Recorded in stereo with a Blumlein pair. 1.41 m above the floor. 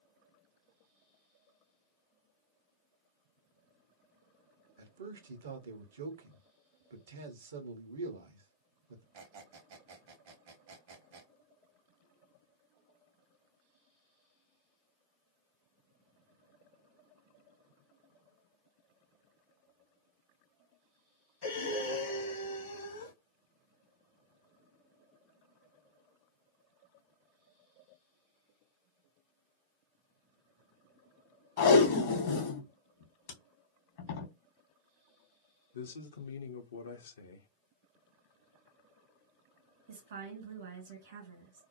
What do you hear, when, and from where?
4.8 s a man speaking: 65° right, 0.6 m
9.1 s a squeak: 50° right, 0.8 m
21.4 s breathing: 65° left, 1.1 m
31.6 s tape being pulled: 55° left, 0.9 m
35.7 s a man speaking: 65° left, 0.5 m
39.9 s a woman speaking: 60° right, 1.3 m